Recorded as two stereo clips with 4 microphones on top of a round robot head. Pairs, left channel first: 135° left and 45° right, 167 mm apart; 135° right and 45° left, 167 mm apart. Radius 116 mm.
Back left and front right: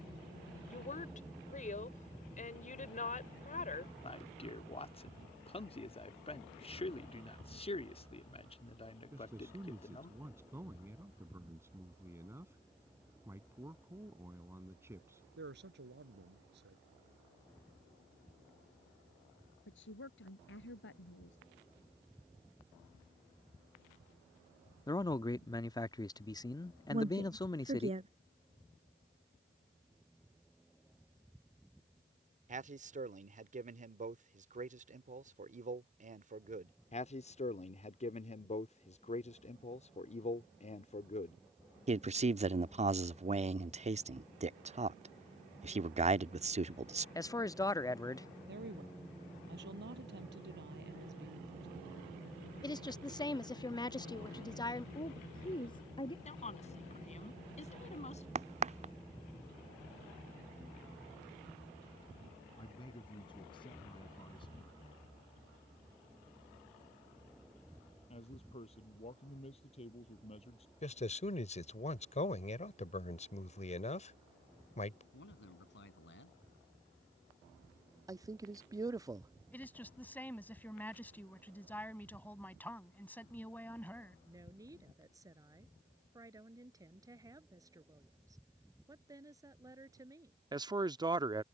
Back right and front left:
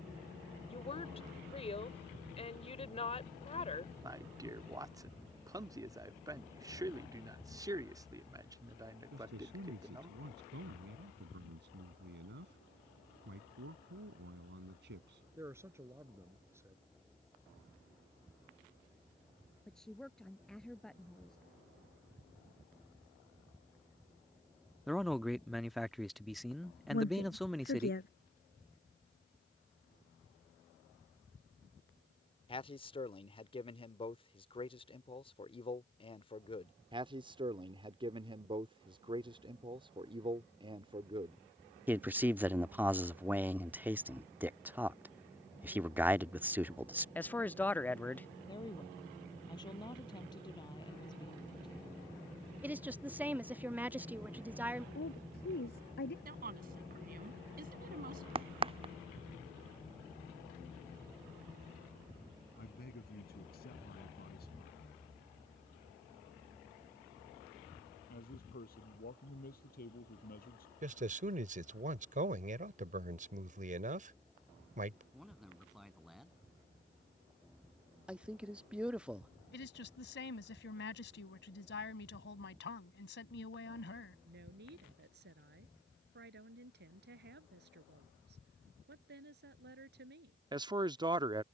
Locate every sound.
0.7 s a woman speaking: 175° left
4.0 s a man speaking: 105° left
9.1 s a man speaking: 30° left
15.4 s a man speaking: 30° right
19.7 s a woman speaking: 140° left
24.9 s a man speaking: 135° left
26.9 s a woman speaking: 105° right
32.5 s a man speaking: 80° right
36.9 s a man speaking: 100° left
41.9 s a man speaking: 30° right
47.1 s a man speaking: 160° left
48.5 s a woman speaking: 70° right
52.6 s a woman speaking: 115° left
55.0 s a woman speaking: 165° right
56.2 s a woman speaking: 85° left
58.4 s a crack: 5° right
62.6 s a man speaking: 165° right
68.1 s a man speaking: 170° right
70.8 s a man speaking: 85° left
75.1 s a man speaking: 135° left
78.1 s a man speaking: 25° right
79.5 s a woman speaking: 145° right
84.3 s a woman speaking: 25° left
90.5 s a man speaking: straight ahead